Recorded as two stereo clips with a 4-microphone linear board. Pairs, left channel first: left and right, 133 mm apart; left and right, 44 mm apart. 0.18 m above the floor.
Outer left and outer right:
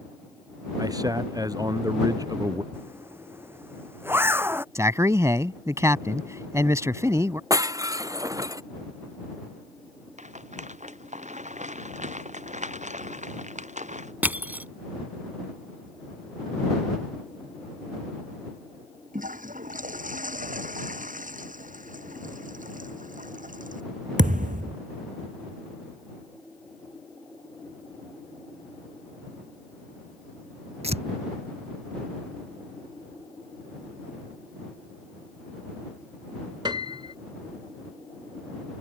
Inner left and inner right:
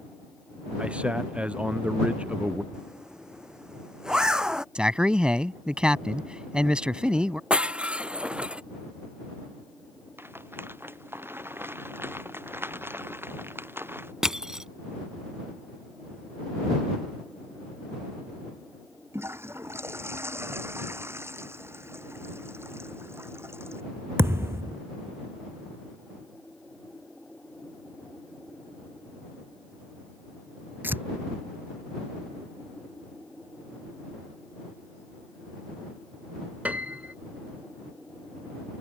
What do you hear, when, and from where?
0.8 s a man speaking: 30° right (ahead or behind)
2.7 s a zipper: 15° right (ahead or behind)
4.8 s a man speaking: 25° right (ahead or behind)
7.5 s breaking glass: 25° right (ahead or behind)
10.2 s a rattle: 60° right (ahead or behind)
14.2 s crushing: 15° right (ahead or behind)
19.1 s a toilet flushing: 85° right
24.2 s a thud: 80° right
30.8 s tearing paper: 50° right (ahead or behind)
36.6 s a piano: 35° right (ahead or behind)